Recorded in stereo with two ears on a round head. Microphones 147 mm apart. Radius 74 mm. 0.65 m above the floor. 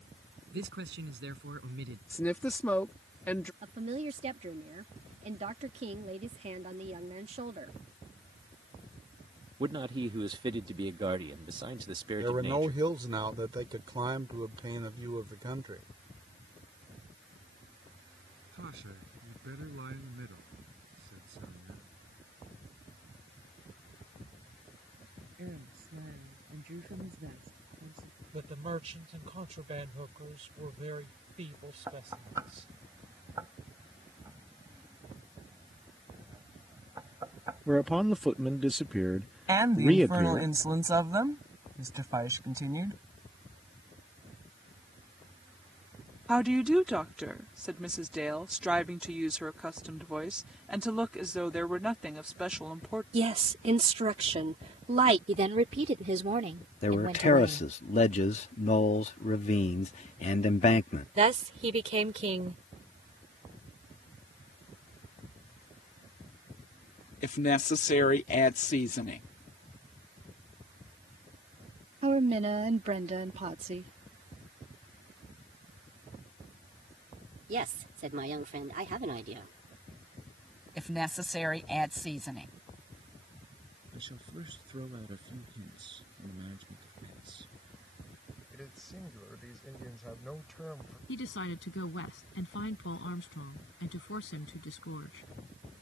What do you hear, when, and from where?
0.5 s a man speaking: 75° right (ahead or behind)
2.1 s a woman speaking: 10° left (ahead or behind)
3.6 s a woman speaking: 40° right (ahead or behind)
9.6 s a man speaking: 25° right (ahead or behind)
12.2 s a man speaking: 25° right (ahead or behind)
18.5 s a man speaking: 75° right (ahead or behind)
25.4 s a woman speaking: 60° right (ahead or behind)
28.3 s a man speaking: 40° right (ahead or behind)
31.9 s knocking: 20° right (ahead or behind)
37.7 s a man speaking: 5° right (ahead or behind)
39.5 s a woman speaking: 20° right (ahead or behind)
46.3 s a woman speaking: 5° right (ahead or behind)
53.1 s a woman speaking: 35° right (ahead or behind)
55.3 s a woman speaking: 40° right (ahead or behind)
56.8 s a man speaking: 40° left (ahead or behind)
61.2 s a woman speaking: 40° right (ahead or behind)
67.2 s a woman speaking: 45° left (ahead or behind)
72.0 s a woman speaking: 40° right (ahead or behind)
77.5 s a woman speaking: 50° right (ahead or behind)
80.8 s a woman speaking: centre (ahead or behind)
83.9 s a man speaking: 30° right (ahead or behind)
88.5 s a man speaking: centre (ahead or behind)
91.1 s a woman speaking: 80° left